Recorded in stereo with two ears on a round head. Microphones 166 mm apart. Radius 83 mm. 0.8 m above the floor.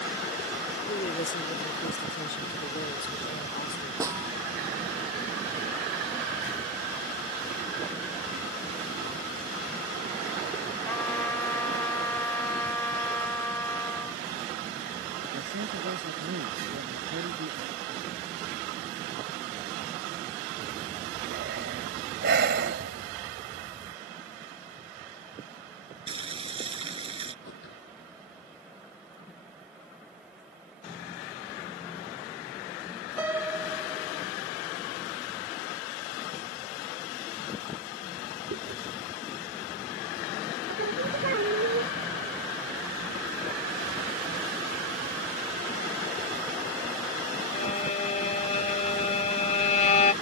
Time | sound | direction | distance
0.8 | a woman speaking | 45° left (ahead or behind) | ?
4.0 | a snare drum | 15° right (ahead or behind) | ?
10.8 | a trumpet | 15° left (ahead or behind) | ?
15.3 | a man speaking | 75° right (ahead or behind) | ?
20.6 | breathing | 55° right (ahead or behind) | ?
26.1 | boiling | 30° right (ahead or behind) | ?
27.4 | a whoosh | 60° left (ahead or behind) | ?
33.2 | a piano | 10° right (ahead or behind) | ?
38.5 | chewing | 50° right (ahead or behind) | ?
40.7 | singing | 65° right (ahead or behind) | ?
47.5 | a violin | 40° left (ahead or behind) | ?